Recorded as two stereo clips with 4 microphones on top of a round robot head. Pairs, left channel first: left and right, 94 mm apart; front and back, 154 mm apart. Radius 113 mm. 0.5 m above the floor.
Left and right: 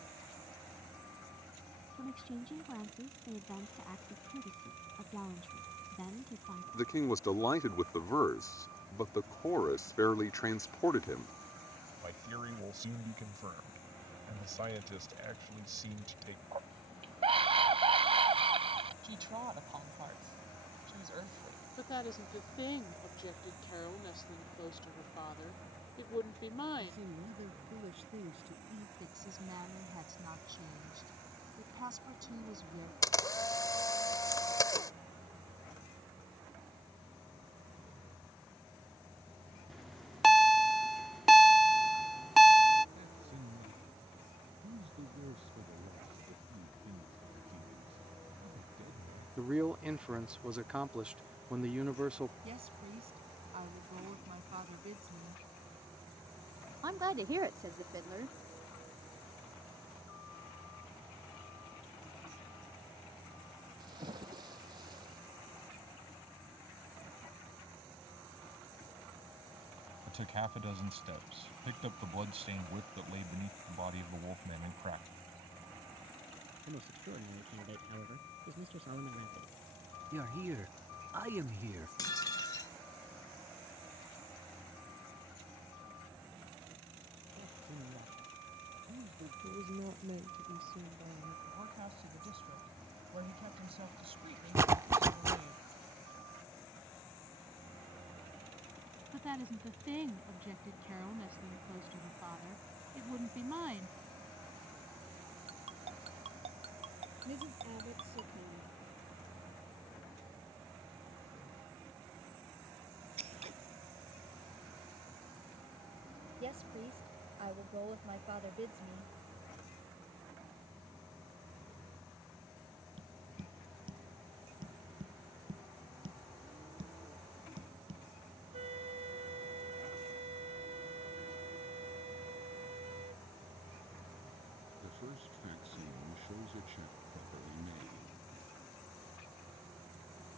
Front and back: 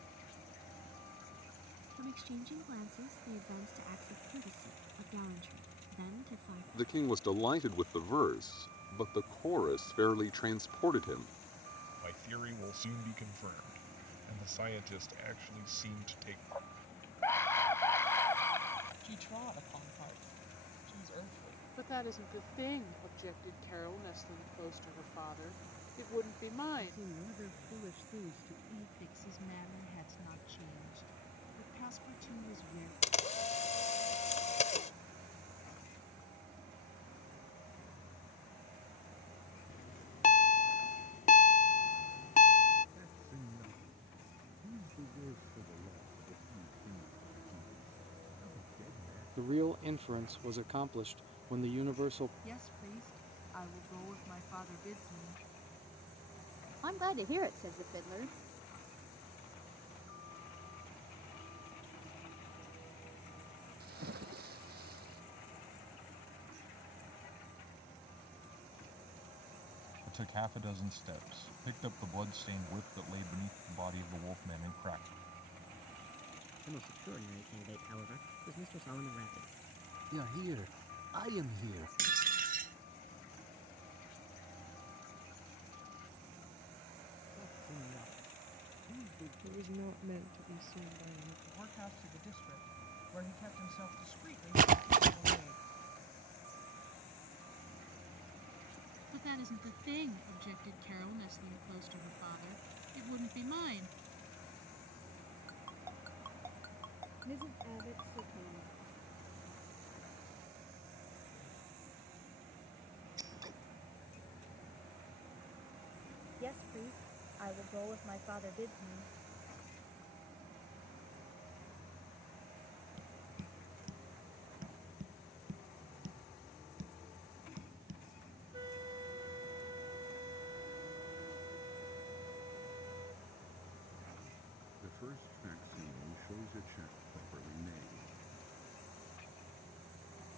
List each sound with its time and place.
2.0 s a woman speaking: 175° left
6.7 s a man speaking: 50° left
12.0 s a man speaking: 145° right
16.5 s a scream: 75° right
19.0 s a woman speaking: 55° right
21.8 s a woman speaking: 65° left
26.8 s a man speaking: 100° right
29.0 s a woman speaking: 45° right
33.0 s a camera shutter: 40° left
39.7 s a bell: straight ahead
43.0 s a man speaking: 105° right
49.4 s a man speaking: 165° right
52.4 s a woman speaking: 85° right
56.8 s a woman speaking: 120° right
63.8 s a splash: 150° right
70.1 s a man speaking: 115° right
76.7 s a man speaking: 90° right
80.1 s a man speaking: 140° right
82.0 s dishes clattering: 150° left
87.4 s a man speaking: 90° right
89.4 s a woman speaking: 135° right
91.5 s a woman speaking: 85° right
94.5 s a zipper: 150° right
99.1 s a woman speaking: 170° right
105.5 s a ringtone: 105° right
107.2 s a woman speaking: 100° right
113.2 s scissors: 110° right
116.4 s a woman speaking: 100° right
123.0 s tapping: 140° right
128.5 s a flute: 110° right
134.8 s a man speaking: 105° right